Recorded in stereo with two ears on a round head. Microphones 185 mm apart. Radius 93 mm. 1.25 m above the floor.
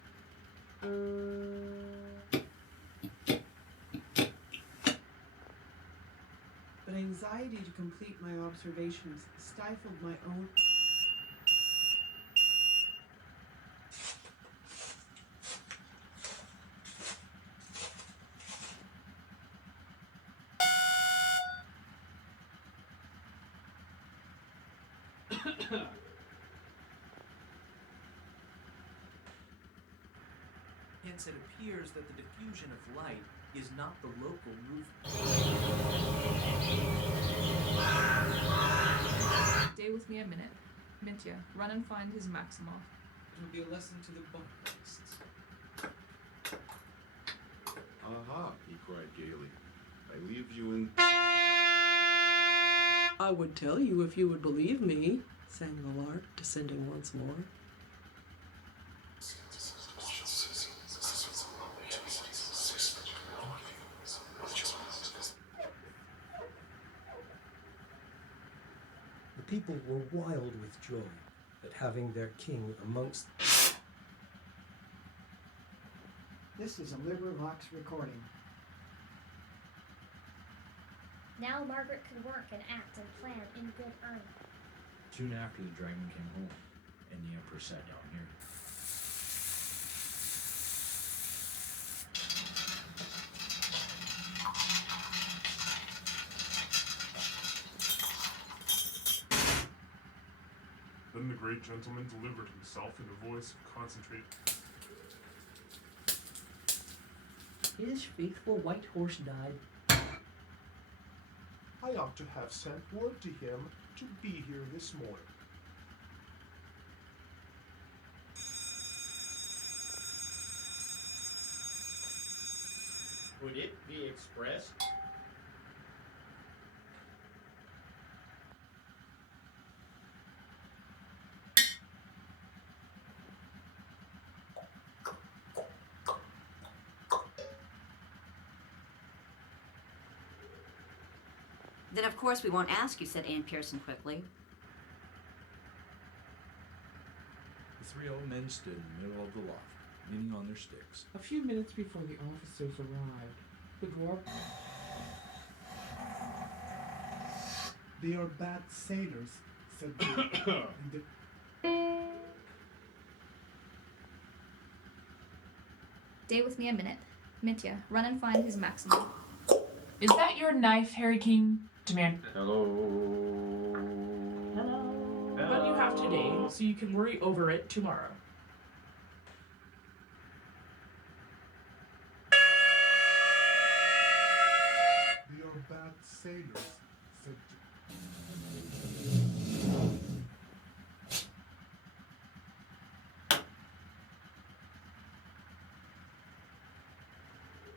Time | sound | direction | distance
0.8 | a guitar | 60° left (ahead or behind) | 1.0 m
2.3 | ticking | 55° left (ahead or behind) | 0.6 m
6.9 | a woman speaking | 50° right (ahead or behind) | 1.1 m
10.6 | an alarm | 70° right (ahead or behind) | 1.1 m
13.9 | footsteps | 45° right (ahead or behind) | 1.8 m
20.6 | an alarm | 40° left (ahead or behind) | 0.7 m
25.3 | a cough | 5° right (ahead or behind) | 1.1 m
31.0 | a man speaking | 60° right (ahead or behind) | 0.9 m
35.0 | a bird | 10° right (ahead or behind) | 1.7 m
39.8 | a woman speaking | 55° right (ahead or behind) | 0.5 m
43.3 | a man speaking | 45° left (ahead or behind) | 1.5 m
44.6 | chopping | 20° right (ahead or behind) | 1.8 m
48.0 | a man speaking | 75° right (ahead or behind) | 1.0 m
51.0 | a trumpet | 45° right (ahead or behind) | 0.7 m
53.2 | a woman speaking | 75° left (ahead or behind) | 0.5 m
59.2 | whispering | centre (ahead or behind) | 1.8 m
65.4 | a squeak | 35° right (ahead or behind) | 1.4 m
69.4 | a man speaking | 60° left (ahead or behind) | 0.8 m
73.4 | a whoosh | 30° left (ahead or behind) | 1.2 m
76.6 | a man speaking | 35° left (ahead or behind) | 1.0 m
81.4 | a woman speaking | 30° right (ahead or behind) | 0.5 m
85.1 | a man speaking | 55° right (ahead or behind) | 1.1 m
88.4 | frying | 50° left (ahead or behind) | 0.5 m
92.1 | dripping | 65° left (ahead or behind) | 0.8 m
97.8 | a clink | 15° left (ahead or behind) | 0.6 m
99.3 | tearing paper | 50° left (ahead or behind) | 1.1 m
101.1 | a man speaking | 15° left (ahead or behind) | 1.6 m
104.3 | a pop | 5° right (ahead or behind) | 0.7 m
107.8 | a man speaking | 55° right (ahead or behind) | 1.0 m
109.9 | a door slam | 55° right (ahead or behind) | 0.9 m
111.8 | a man speaking | 30° left (ahead or behind) | 0.7 m
118.3 | a bell | 15° right (ahead or behind) | 1.0 m
123.4 | a man speaking | 50° left (ahead or behind) | 1.1 m
124.8 | a bell | 50° right (ahead or behind) | 1.6 m
131.6 | tapping | 45° right (ahead or behind) | 0.5 m
134.6 | ticking | 60° left (ahead or behind) | 1.0 m
137.4 | a cowbell | 25° left (ahead or behind) | 0.8 m
141.9 | a woman speaking | 75° left (ahead or behind) | 0.5 m
147.8 | a man speaking | 70° right (ahead or behind) | 0.6 m
151.1 | a woman speaking | 45° right (ahead or behind) | 0.7 m
154.3 | snoring | 5° right (ahead or behind) | 1.6 m
158.0 | a man speaking | 25° right (ahead or behind) | 0.8 m
160.0 | a cough | 25° left (ahead or behind) | 0.8 m
161.6 | a piano | 10° right (ahead or behind) | 0.6 m
166.3 | a woman speaking | 40° right (ahead or behind) | 0.5 m
168.3 | ticking | 60° right (ahead or behind) | 0.8 m
170.0 | a woman speaking | 5° left (ahead or behind) | 1.3 m
172.2 | singing | 60° right (ahead or behind) | 0.8 m
175.5 | a woman speaking | 45° right (ahead or behind) | 0.9 m
182.3 | an alarm | 5° right (ahead or behind) | 2 m
185.2 | a man speaking | 55° right (ahead or behind) | 0.7 m
186.6 | a snare drum | 10° left (ahead or behind) | 0.9 m
187.9 | tape being pulled | 20° right (ahead or behind) | 1.6 m
193.3 | a pop | 70° left (ahead or behind) | 0.9 m